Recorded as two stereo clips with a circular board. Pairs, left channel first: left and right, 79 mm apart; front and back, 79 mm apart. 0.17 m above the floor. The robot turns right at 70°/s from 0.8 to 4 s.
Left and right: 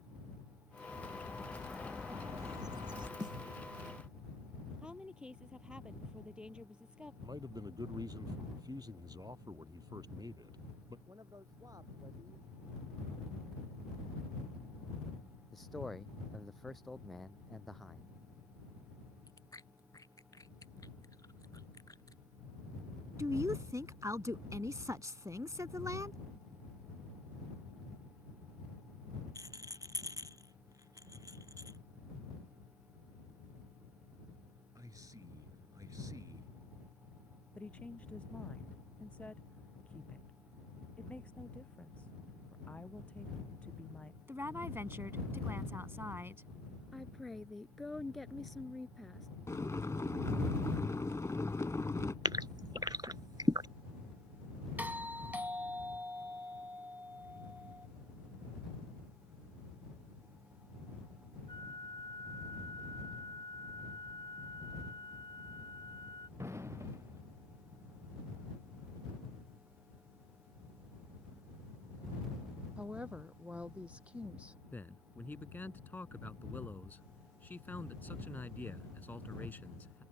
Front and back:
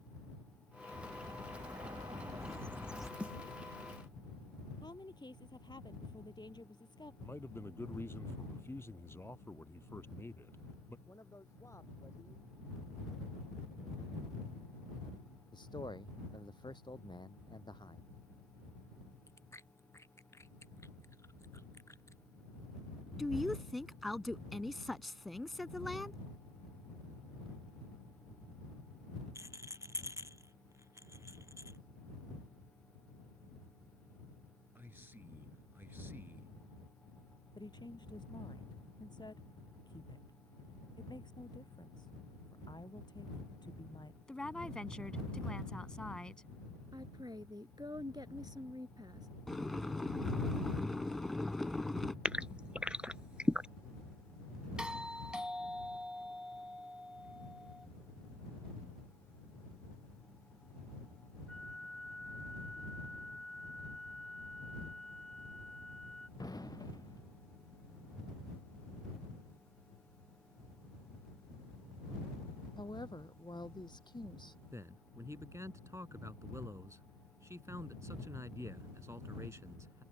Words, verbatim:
How many cases have happened before the danger was discovered? Might have been a good reason for refusing his offer when he first made it, but... One of those swabs, was he? The story of the first old man and the hind. Do you think I'll do any such thing? Said the lad. I see, I see. But he changed his mind and said, keep it. It makes no difference, for I will take it to be my... The rabbi ventured to glance outside. I pray thee, go and get me some repast. However, while these kings... Then, when he began to talk about the willows, she found that such an idea as alterations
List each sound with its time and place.
0.9 s a bird: 120° left; by 3.1 s 90° right
3.2 s a snare drum: 110° right; by 3.4 s 100° right
4.8 s a woman speaking: 10° right
7.2 s a man speaking: 60° right
11.1 s a man speaking: 50° right
15.5 s a man speaking: 5° left
19.3 s chewing: 50° left
23.2 s a woman speaking: 90° right
29.4 s a rattle: 130° right
34.8 s a man speaking: 120° right
37.5 s a woman speaking: 15° left
44.3 s a woman speaking: 70° right
46.9 s a woman speaking: straight behind
49.5 s boiling: 85° left
52.2 s a gasp: 105° right
54.8 s a doorbell: 115° right
61.5 s a flute: 85° left
66.4 s an explosion: 35° right
72.8 s a woman speaking: 15° right
74.7 s a man speaking: 150° left